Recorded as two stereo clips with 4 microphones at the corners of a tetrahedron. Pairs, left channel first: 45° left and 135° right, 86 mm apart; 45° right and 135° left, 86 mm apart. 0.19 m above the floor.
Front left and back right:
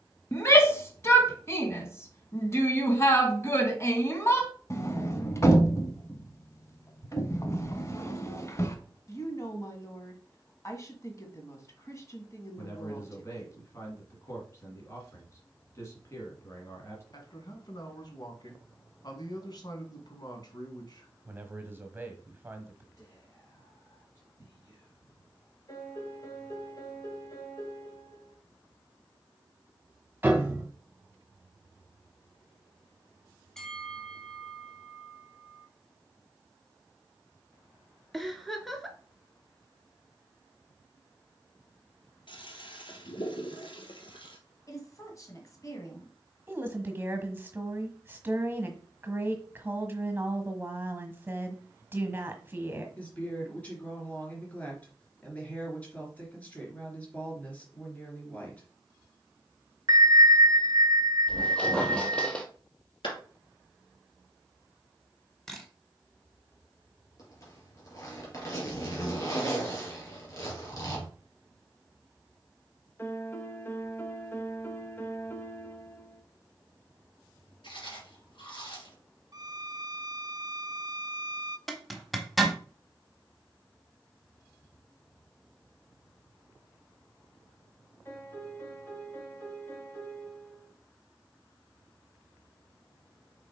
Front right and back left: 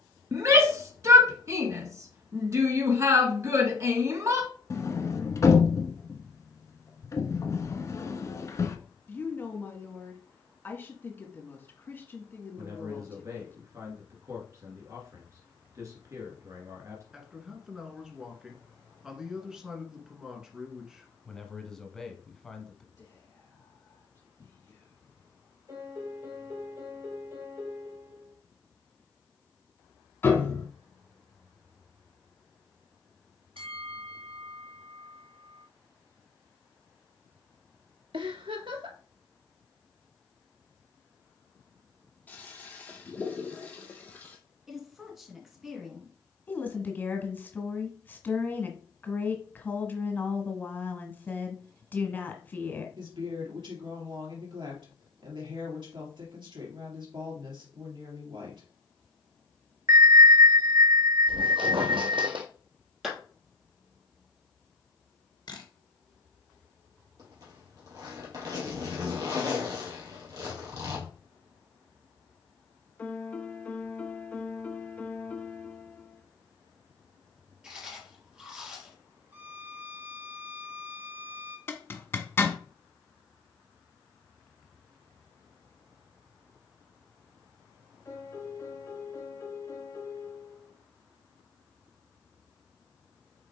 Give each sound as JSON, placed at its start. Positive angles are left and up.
{"t": 0.3, "sound": "a shout", "azimuth_deg": 95, "distance_m": 1.4}
{"t": 4.7, "sound": "a sliding door", "azimuth_deg": -5, "distance_m": 1.0}
{"t": 9.1, "sound": "a woman speaking", "azimuth_deg": 10, "distance_m": 1.6}
{"t": 12.6, "sound": "a man speaking", "azimuth_deg": 90, "distance_m": 2.0}
{"t": 17.1, "sound": "a man speaking", "azimuth_deg": 55, "distance_m": 1.9}
{"t": 21.2, "sound": "a man speaking", "azimuth_deg": -120, "distance_m": 1.2}
{"t": 23.0, "sound": "whispering", "azimuth_deg": -5, "distance_m": 3.0}
{"t": 25.7, "sound": "a piano", "azimuth_deg": 85, "distance_m": 3.5}
{"t": 30.2, "sound": "a piano", "azimuth_deg": -80, "distance_m": 1.5}
{"t": 33.6, "sound": "a bell", "azimuth_deg": 130, "distance_m": 1.0}
{"t": 38.1, "sound": "a giggle", "azimuth_deg": 135, "distance_m": 1.1}
{"t": 42.3, "sound": "a toilet flushing", "azimuth_deg": 25, "distance_m": 1.6}
{"t": 44.7, "sound": "a woman speaking", "azimuth_deg": 50, "distance_m": 2.0}
{"t": 46.5, "sound": "a woman speaking", "azimuth_deg": -95, "distance_m": 1.3}
{"t": 53.0, "sound": "a woman speaking", "azimuth_deg": 115, "distance_m": 3.0}
{"t": 59.9, "sound": "a bell", "azimuth_deg": -175, "distance_m": 0.6}
{"t": 61.3, "sound": "a squeak", "azimuth_deg": 125, "distance_m": 1.4}
{"t": 63.0, "sound": "a clap", "azimuth_deg": 50, "distance_m": 3.0}
{"t": 65.5, "sound": "a camera shutter", "azimuth_deg": -40, "distance_m": 1.9}
{"t": 67.2, "sound": "a zipper", "azimuth_deg": 95, "distance_m": 3.0}
{"t": 73.0, "sound": "a piano", "azimuth_deg": 5, "distance_m": 0.7}
{"t": 77.6, "sound": "chewing", "azimuth_deg": 55, "distance_m": 3.0}
{"t": 79.3, "sound": "a violin", "azimuth_deg": -165, "distance_m": 0.7}
{"t": 81.7, "sound": "a zipper", "azimuth_deg": -45, "distance_m": 1.1}
{"t": 88.0, "sound": "a piano", "azimuth_deg": -10, "distance_m": 1.9}